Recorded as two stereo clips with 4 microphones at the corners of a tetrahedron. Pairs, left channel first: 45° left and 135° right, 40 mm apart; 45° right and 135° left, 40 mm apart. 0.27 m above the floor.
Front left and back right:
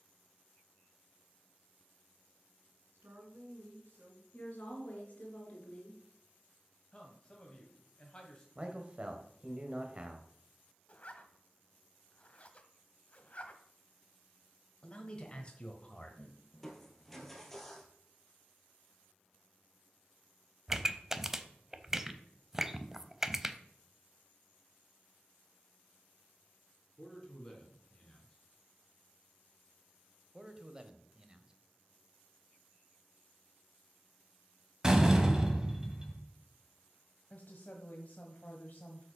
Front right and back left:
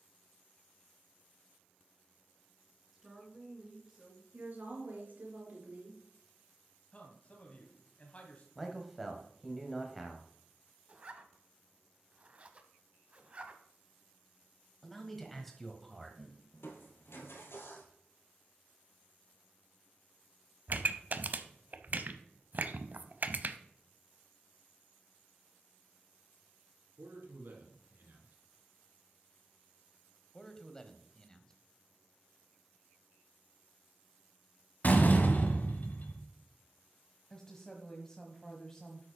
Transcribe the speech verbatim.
Starving, so yours always devotedly. Come, some of you, and hide yourself. Michael felt he knew not how. Allow me to ask you a pardon. Quarter to eleven, he announced. Quarter to eleven, he announced. As to settling some farther, some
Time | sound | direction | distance
2.9 | a woman speaking | 145° right | 2.5 m
4.3 | a woman speaking | 100° left | 3.5 m
6.9 | a man speaking | 10° right | 1.6 m
8.6 | a man speaking | 140° right | 1.0 m
10.9 | a zipper | 90° left | 1.0 m
14.8 | a man speaking | 35° left | 1.2 m
16.5 | crushing | 35° right | 1.8 m
20.7 | a pop | 150° left | 0.7 m
27.0 | a man speaking | 120° left | 3 m
30.3 | a man speaking | 90° right | 1.1 m
34.8 | a door slam | 65° right | 1.4 m
37.3 | a woman speaking | 20° left | 1.4 m